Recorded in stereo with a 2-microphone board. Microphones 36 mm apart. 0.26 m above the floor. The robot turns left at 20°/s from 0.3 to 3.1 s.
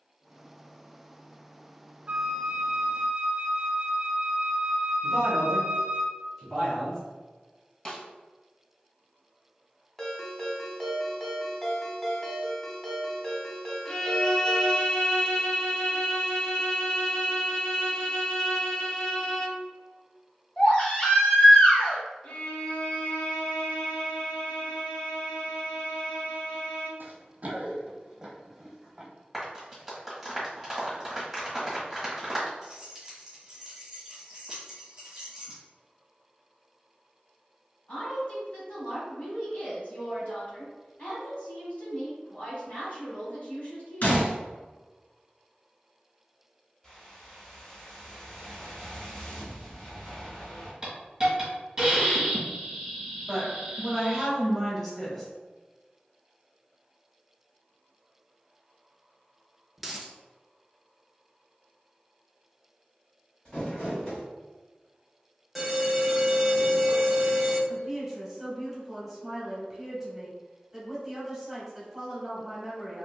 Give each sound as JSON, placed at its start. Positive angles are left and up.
{"t": 2.1, "sound": "a flute", "side_deg": -45, "distance_m": 0.5}
{"t": 5.0, "sound": "a man speaking", "side_deg": 10, "distance_m": 1.6}
{"t": 7.8, "sound": "a snare drum", "side_deg": 20, "distance_m": 0.9}
{"t": 10.0, "sound": "a ringtone", "side_deg": 10, "distance_m": 0.7}
{"t": 13.9, "sound": "a violin", "side_deg": 20, "distance_m": 0.5}
{"t": 20.6, "sound": "a baby crying", "side_deg": 30, "distance_m": 0.9}
{"t": 22.2, "sound": "a violin", "side_deg": 50, "distance_m": 0.9}
{"t": 27.0, "sound": "running footsteps", "side_deg": -65, "distance_m": 0.7}
{"t": 29.3, "sound": "a clap", "side_deg": -5, "distance_m": 1.5}
{"t": 32.6, "sound": "keys jangling", "side_deg": -15, "distance_m": 1.3}
{"t": 37.9, "sound": "a woman speaking", "side_deg": 45, "distance_m": 1.5}
{"t": 44.0, "sound": "a gunshot", "side_deg": 50, "distance_m": 0.7}
{"t": 46.8, "sound": "a whoosh", "side_deg": 20, "distance_m": 1.0}
{"t": 50.8, "sound": "a hiss", "side_deg": -10, "distance_m": 1.5}
{"t": 53.3, "sound": "a woman speaking", "side_deg": 5, "distance_m": 1.0}
{"t": 59.8, "sound": "a dropped coin", "side_deg": 0, "distance_m": 0.6}
{"t": 63.5, "sound": "crumpling", "side_deg": 30, "distance_m": 1.6}
{"t": 65.5, "sound": "an alarm", "side_deg": 0, "distance_m": 0.8}
{"t": 67.7, "sound": "a woman speaking", "side_deg": -10, "distance_m": 1.1}